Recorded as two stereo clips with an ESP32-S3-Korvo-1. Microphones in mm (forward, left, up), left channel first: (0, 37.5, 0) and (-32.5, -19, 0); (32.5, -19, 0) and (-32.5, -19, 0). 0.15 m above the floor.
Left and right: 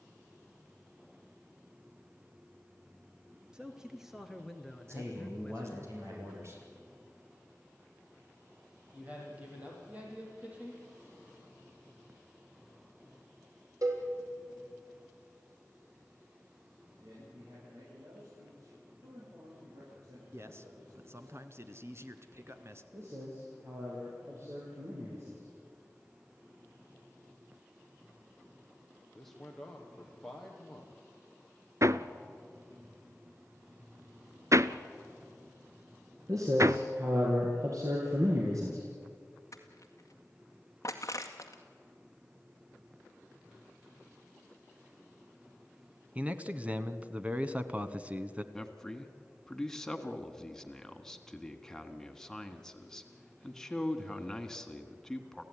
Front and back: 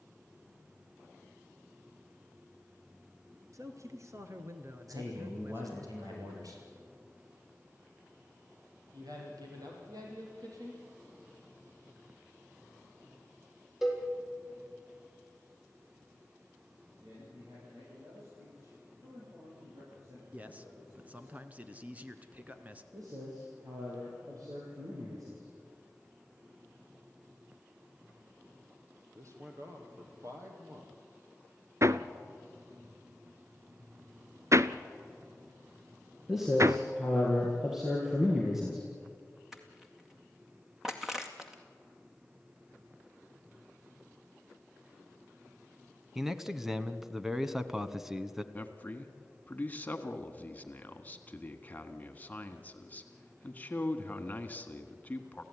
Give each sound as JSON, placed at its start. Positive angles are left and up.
{"t": 3.5, "sound": "a man speaking", "azimuth_deg": 165, "distance_m": 2.0}
{"t": 4.9, "sound": "a man speaking", "azimuth_deg": -165, "distance_m": 7.0}
{"t": 8.9, "sound": "a man speaking", "azimuth_deg": 170, "distance_m": 7.0}
{"t": 13.8, "sound": "a cowbell", "azimuth_deg": -95, "distance_m": 4.0}
{"t": 17.0, "sound": "a man speaking", "azimuth_deg": -140, "distance_m": 9.0}
{"t": 20.3, "sound": "a man speaking", "azimuth_deg": -125, "distance_m": 1.6}
{"t": 22.9, "sound": "a man speaking", "azimuth_deg": -165, "distance_m": 6.5}
{"t": 29.1, "sound": "a man speaking", "azimuth_deg": 145, "distance_m": 4.5}
{"t": 31.8, "sound": "hammering", "azimuth_deg": -150, "distance_m": 0.7}
{"t": 36.3, "sound": "a man speaking", "azimuth_deg": -95, "distance_m": 4.0}
{"t": 39.5, "sound": "crushing", "azimuth_deg": 95, "distance_m": 2.0}
{"t": 46.1, "sound": "a man speaking", "azimuth_deg": -105, "distance_m": 1.1}
{"t": 48.5, "sound": "a man speaking", "azimuth_deg": -10, "distance_m": 1.7}